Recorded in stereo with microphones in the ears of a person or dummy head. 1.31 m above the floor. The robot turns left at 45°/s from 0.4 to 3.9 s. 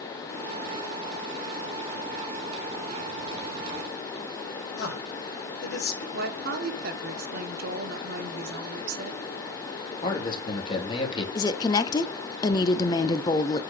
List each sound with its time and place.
4.8 s a man speaking: 60° left (ahead or behind), 3 m
6.1 s a woman speaking: 60° right (ahead or behind), 1.4 m
10.0 s a man speaking: 25° left (ahead or behind), 2.0 m
11.3 s a woman speaking: 15° left (ahead or behind), 0.6 m